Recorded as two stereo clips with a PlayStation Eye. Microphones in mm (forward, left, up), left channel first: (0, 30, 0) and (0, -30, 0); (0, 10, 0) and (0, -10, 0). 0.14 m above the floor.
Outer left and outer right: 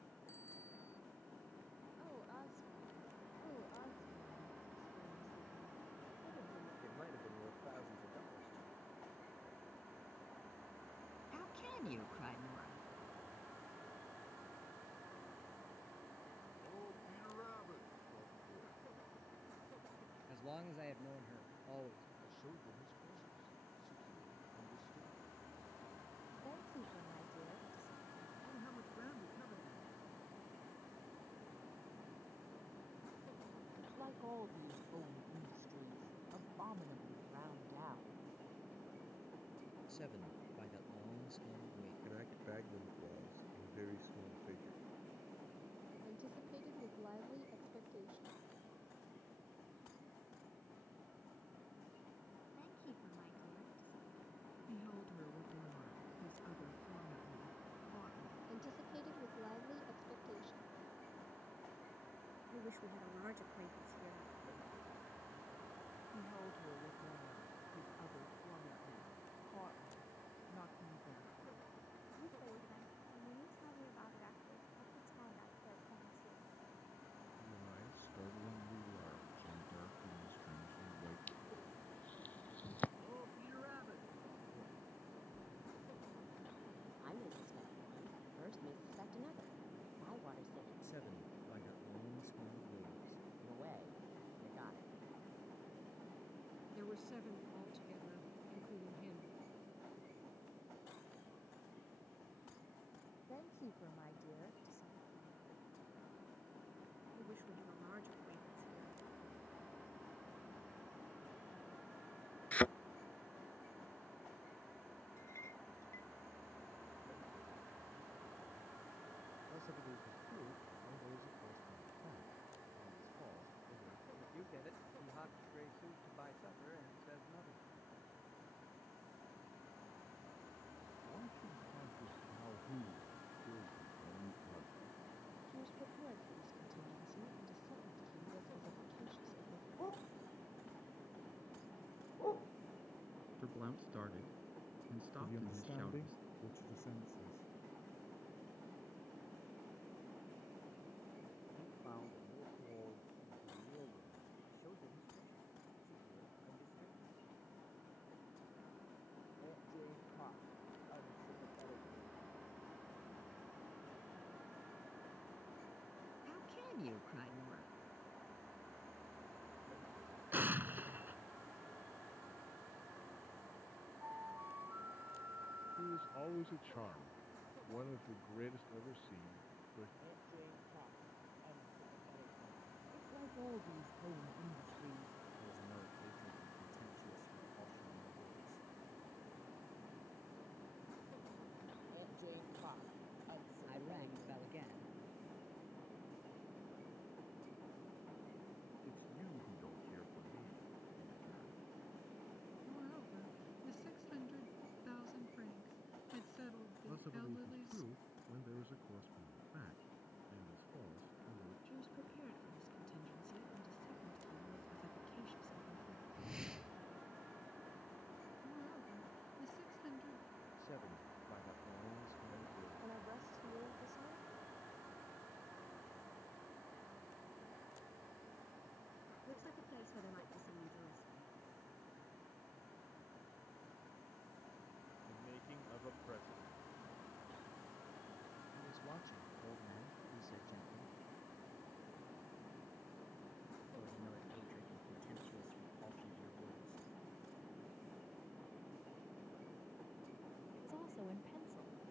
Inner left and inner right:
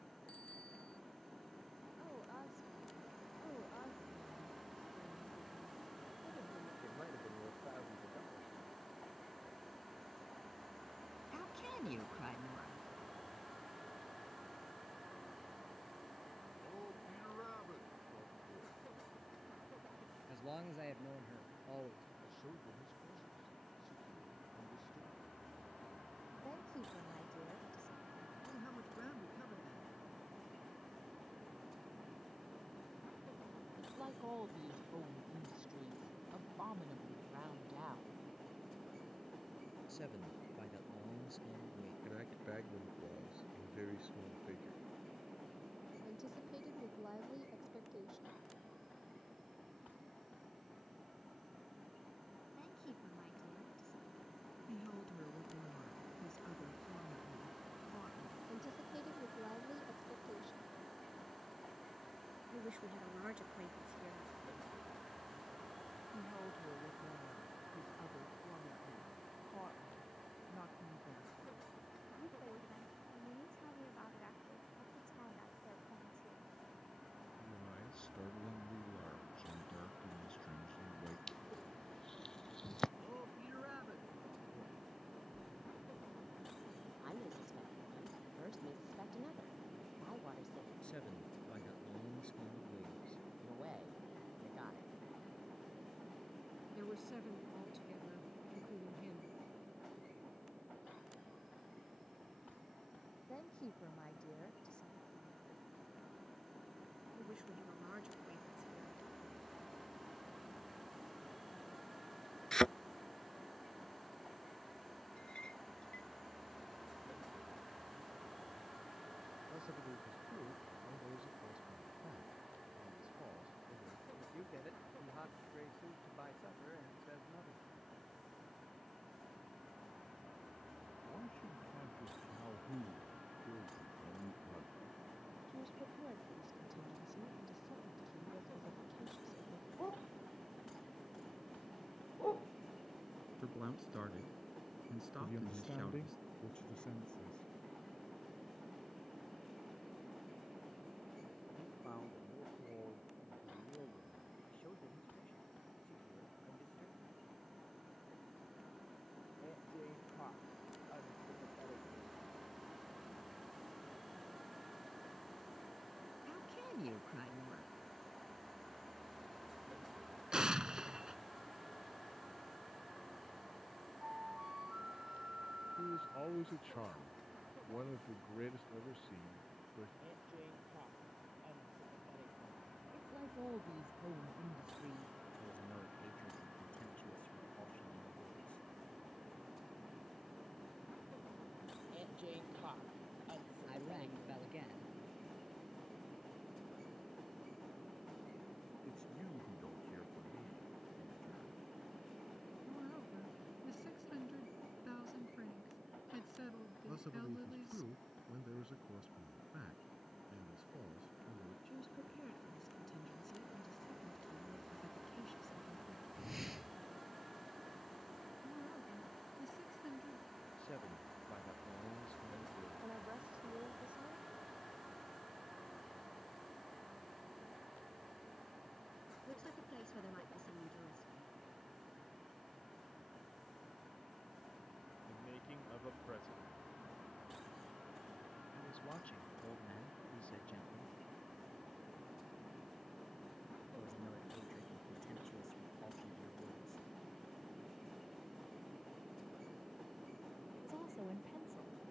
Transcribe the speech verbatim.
Oh, awesome. Oh, awesome. Yeah. I don't know. It might have been worth thousands of dollars. How can you? Cried Nora. Oh, Peter Rabbit, called the boy. As long as I have known her, always. I showed them his treasures, secure in this store. Thank you for my gift. Oh, how much bandwidth haven't you? Like all these old industries, abominably ground down. Seven, by that long slow wait. And I could bag them claws in very small figure. Anticipated with lively expectation. Thank you for my gift. He held her with one arm, his other flung at me, caught me. Anticipated with lively expectation. I wish we had a large acquaintance here. Thank you. He held her with one arm, his other flung at me, caught me, knocked me backward. You play with them, and when you tell me about it after, I'll pretend that's their pony too. The eyes, startlingly large and dark and strangely white. Oh, Peter Rabbit, called the boy. I may suspect one, First may suspect another. Bywater said... Seven, by that long small ways. In a way, you got it. There were seven altogether, including him. Thank you for my gift, said Sam. I wish we had a large acquaintance here. Thank you. Unless I believe this true, then there is a corresponding fact. One is false, the word false. If you get it, he hawks Gray suit to buy supper and says nothing. Why should Cassius Calhoun have killed his own cousin? She was prepared for this contingency, and the seventh key was as efficacious as the first. Mister Blount started and stopped in his shouting. What's the sense? He found a little hole into the mealworm. I showed them his treasures, secure, undisturbed. Aunt Jane coughed unsympathetically. How can you? Cried Nora. Thank you. He was always a charmer, one of the greatest ever seen, but... Aunt Jane coughed unsympathetically. It's like all these home industries. There was a note of hatred and contemptuous repulsion in her voice. Aunt Jane coughed unsympathetically. I rang the bell again. It's you who don't care for me, he returned. Moreover, the six hundred thousand francs had settled the Unless I believe elderly's... is true, when there is a corresponding fact, and is false, the word... She was prepared for this contingency, and the seventh key was as efficacious as the first. Moreover, the six hundred... Seven, by that long slow wait. Can I breastfeed this note? Looks like a place where there might be someone to rescue. The making of a president. I was watching, old man, he said gently. There was a note of hatred and contemptuous repulsion in her words. It was also in pencil.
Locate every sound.
0.3 s a bicycle bell: 55° left (ahead or behind)
2.0 s a woman speaking: 5° right (ahead or behind)
3.4 s a woman speaking: 80° left
6.8 s a man speaking: centre (ahead or behind)
11.3 s a woman speaking: 15° left (ahead or behind)
16.6 s a man speaking: 25° left (ahead or behind)
20.3 s a man speaking: 10° right (ahead or behind)
22.2 s a man speaking: centre (ahead or behind)
26.4 s a woman speaking: 40° left (ahead or behind)
28.4 s a man speaking: 35° left (ahead or behind)
33.8 s a woman speaking: 45° right (ahead or behind)
39.9 s a man speaking: 10° left (ahead or behind)
42.0 s a man speaking: 50° right (ahead or behind)
46.0 s a woman speaking: 20° right (ahead or behind)
52.6 s a woman speaking: 30° left (ahead or behind)
54.7 s a woman speaking: 25° left (ahead or behind)
58.5 s a woman speaking: 5° right (ahead or behind)
62.5 s a woman speaking: 50° right (ahead or behind)
66.1 s a woman speaking: 25° left (ahead or behind)
72.2 s a woman speaking: 45° left (ahead or behind)
77.4 s a man speaking: 40° left (ahead or behind)
81.3 s crushing: 25° left (ahead or behind)
83.0 s a man speaking: 35° right (ahead or behind)
85.3 s a splash: 50° left (ahead or behind)
87.0 s a woman speaking: 20° right (ahead or behind)
90.8 s a man speaking: 50° left (ahead or behind)
93.4 s a man speaking: 35° right (ahead or behind)
96.8 s a woman speaking: 5° right (ahead or behind)
103.3 s a woman speaking: 45° left (ahead or behind)
107.1 s a woman speaking: 40° right (ahead or behind)
112.5 s a thud: 25° left (ahead or behind)
115.2 s a clink: 55° left (ahead or behind)
119.5 s a man speaking: 55° right (ahead or behind)
124.1 s a man speaking: 15° left (ahead or behind)
131.1 s a man speaking: 50° left (ahead or behind)
135.5 s a woman speaking: 10° right (ahead or behind)
139.8 s a dog barking: 65° left (ahead or behind)
143.4 s a man speaking: 25° right (ahead or behind)
145.2 s a man speaking: 50° left (ahead or behind)
151.6 s a man speaking: 40° left (ahead or behind)
154.4 s a man speaking: 60° left (ahead or behind)
159.4 s a woman speaking: 80° left
166.2 s a woman speaking: 5° right (ahead or behind)
170.3 s an explosion: 40° right (ahead or behind)
174.0 s a flute: 35° right (ahead or behind)
175.8 s a man speaking: 20° left (ahead or behind)
180.0 s a woman speaking: 50° right (ahead or behind)
182.9 s a woman speaking: 50° right (ahead or behind)
185.4 s a man speaking: 80° left
191.9 s a woman speaking: 60° right (ahead or behind)
193.7 s a man speaking: 35° right (ahead or behind)
198.8 s a man speaking: 30° left (ahead or behind)
202.6 s a woman speaking: 5° right (ahead or behind)
206.9 s a man speaking: 35° right (ahead or behind)
211.7 s a woman speaking: 15° left (ahead or behind)
216.1 s a whoosh: 10° right (ahead or behind)
218.4 s a woman speaking: 5° left (ahead or behind)
220.6 s a man speaking: 60° left (ahead or behind)
222.8 s a woman speaking: 65° right (ahead or behind)
229.2 s a woman speaking: 45° left (ahead or behind)
235.1 s a man speaking: 35° left (ahead or behind)
238.5 s a man speaking: 75° left (ahead or behind)
243.8 s a man speaking: 15° left (ahead or behind)
250.5 s a woman speaking: 5° right (ahead or behind)